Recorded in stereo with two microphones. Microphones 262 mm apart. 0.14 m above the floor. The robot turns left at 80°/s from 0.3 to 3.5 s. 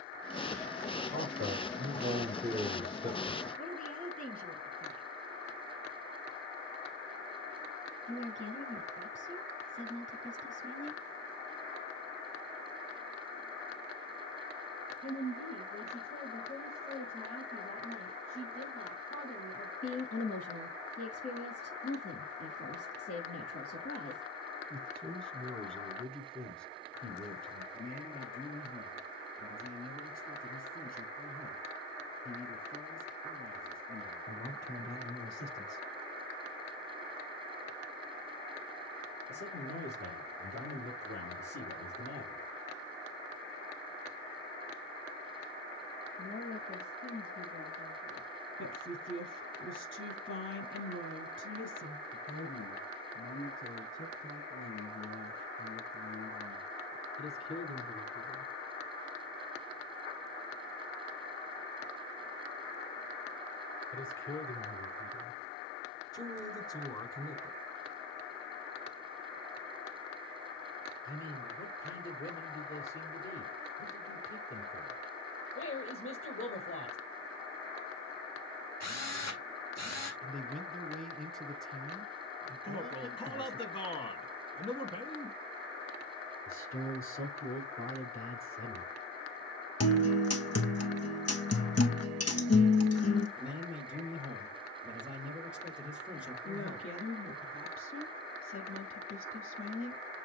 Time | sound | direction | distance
1.1 | a man speaking | 60° right | 4.5 m
3.6 | a woman speaking | 30° left (ahead or behind) | 1.9 m
8.1 | a woman speaking | 45° left (ahead or behind) | 4 m
15.0 | a woman speaking | 50° left (ahead or behind) | 3.5 m
19.8 | a woman speaking | 65° left (ahead or behind) | 3.5 m
24.7 | a man speaking | 5° left (ahead or behind) | 1.1 m
27.7 | a man speaking | 35° left (ahead or behind) | 1.8 m
34.3 | a man speaking | 75° left (ahead or behind) | 5.5 m
39.3 | a man speaking | 65° left (ahead or behind) | 3 m
46.2 | a woman speaking | 60° left (ahead or behind) | 2.5 m
48.6 | a woman speaking | 50° left (ahead or behind) | 4.5 m
52.1 | a man speaking | 50° left (ahead or behind) | 5 m
57.2 | a man speaking | 50° left (ahead or behind) | 5.5 m
63.9 | a man speaking | 50° left (ahead or behind) | 2 m
66.1 | a man speaking | 15° left (ahead or behind) | 1.4 m
71.0 | a man speaking | 50° left (ahead or behind) | 2.5 m
75.5 | a woman speaking | 55° left (ahead or behind) | 3.5 m
78.8 | a drill | 80° left | 4.5 m
80.2 | a man speaking | centre (ahead or behind) | 1.3 m
82.6 | a man speaking | 20° left (ahead or behind) | 1.3 m
86.5 | a man speaking | 55° left (ahead or behind) | 2.5 m
89.8 | a guitar | 70° left (ahead or behind) | 1.3 m
93.4 | a man speaking | 5° right (ahead or behind) | 1.9 m
96.5 | a woman speaking | 55° left (ahead or behind) | 2.0 m